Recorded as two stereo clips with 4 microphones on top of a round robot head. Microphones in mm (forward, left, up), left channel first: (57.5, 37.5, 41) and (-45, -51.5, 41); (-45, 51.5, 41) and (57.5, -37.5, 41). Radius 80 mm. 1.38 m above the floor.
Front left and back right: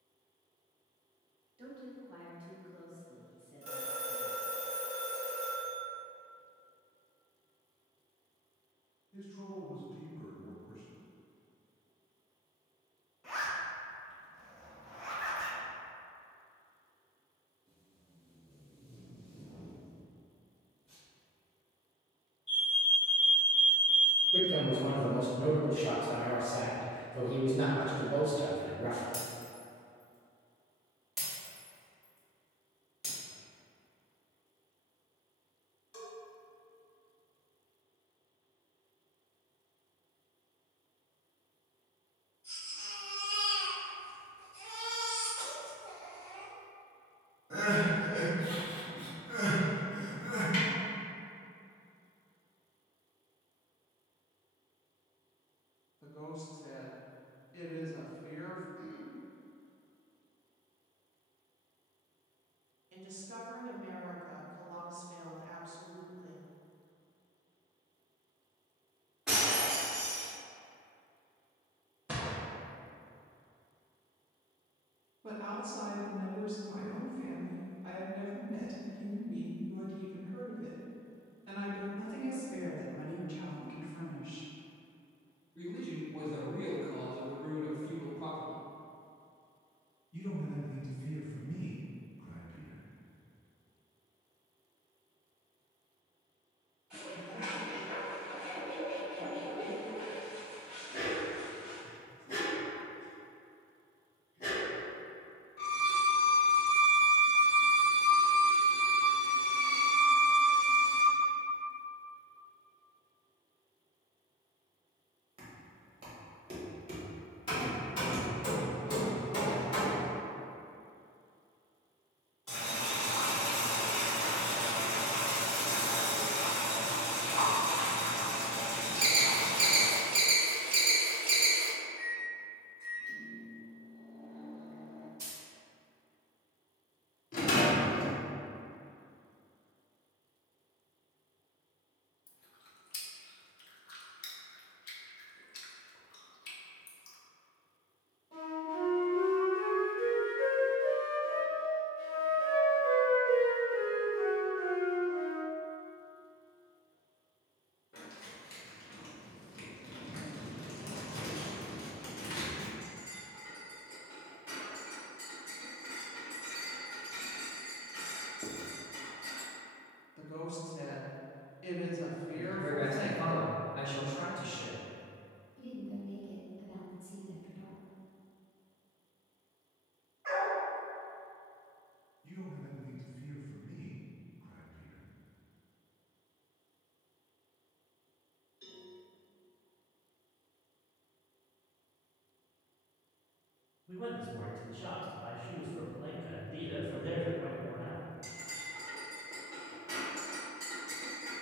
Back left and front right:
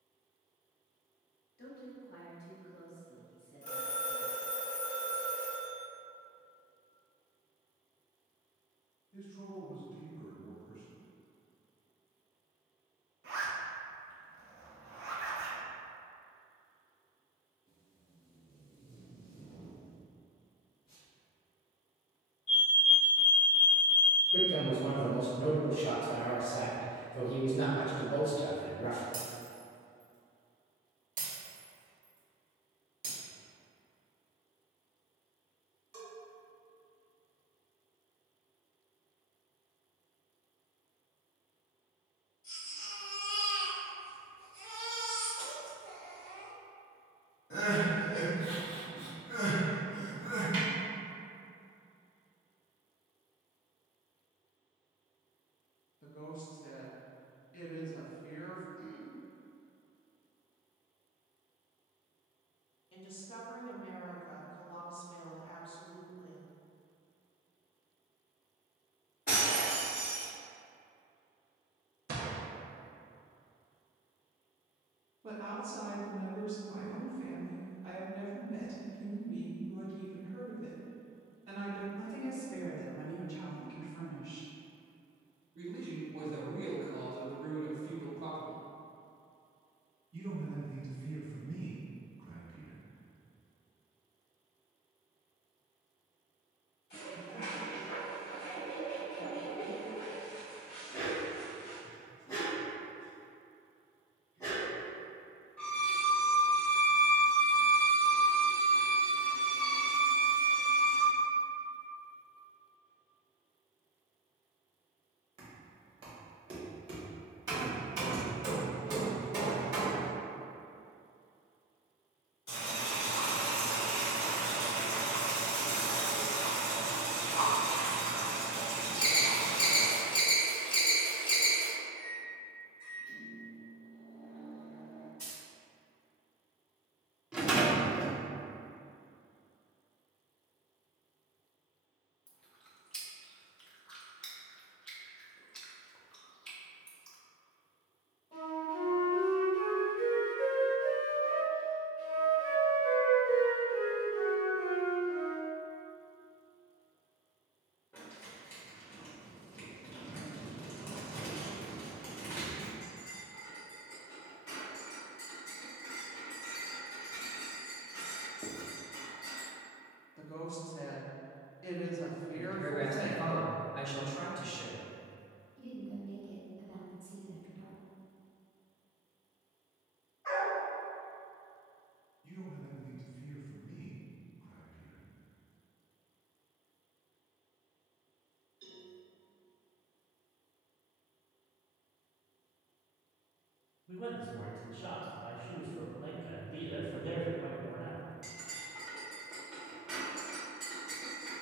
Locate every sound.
1.6 s a woman speaking: 165° left, 0.7 m; by 4.3 s 115° left, 1.9 m
3.6 s a phone ringing: 175° left, 0.8 m
9.1 s a man speaking: 105° left, 1.4 m
13.2 s a zipper: 50° right, 0.7 m
17.7 s tape being pulled: 130° left, 1.5 m
22.5 s a fire alarm: 130° left, 1.9 m
24.3 s a man speaking: 160° left, 1.7 m
29.1 s breaking glass: 50° right, 1.1 m
35.9 s a bell: 15° right, 1.5 m
42.4 s a baby crying: 115° left, 1.4 m
47.5 s crying: 150° left, 1.9 m
50.5 s a snare drum: 15° left, 1.0 m
56.0 s a woman speaking: 110° left, 0.6 m
58.8 s throat clearing: 135° right, 0.7 m
62.9 s a woman speaking: 170° right, 0.7 m
69.3 s breaking glass: 135° left, 1.8 m
72.1 s a gunshot: 60° right, 0.6 m
75.2 s a woman speaking: 90° right, 0.6 m
82.0 s a woman speaking: 70° left, 0.9 m
85.5 s a man speaking: 35° right, 1.2 m
90.1 s a man speaking: 5° left, 1.5 m
96.9 s dishes clattering: 135° left, 1.8 m
100.9 s a dog barking: 75° left, 1.3 m
105.6 s a violin: 55° left, 0.7 m
115.4 s knocking: 90° right, 0.8 m
117.5 s hammering: 10° left, 1.1 m
122.5 s boiling: 130° left, 1.7 m
129.0 s an alarm: 175° right, 0.6 m
131.9 s a microwave: 165° left, 1.9 m
135.2 s a dropped coin: 165° right, 1.1 m
137.3 s a rattle: 40° left, 0.8 m
142.3 s chewing: 55° left, 0.6 m
148.3 s a flute: 90° left, 1.2 m
157.9 s crumpling: 65° left, 0.9 m
162.8 s cutlery clinking: 145° left, 1.2 m
168.4 s writing: 85° left, 0.5 m
170.2 s a woman speaking: 75° left, 0.6 m
172.3 s a man speaking: 50° left, 0.9 m
175.6 s a woman speaking: 5° left, 1.4 m
180.2 s a dog barking: 175° left, 1.0 m
182.2 s a man speaking: 115° left, 1.6 m
188.6 s a cowbell: 70° right, 1.4 m
193.9 s a man speaking: 145° left, 1.9 m
198.2 s cutlery clinking: 120° right, 0.6 m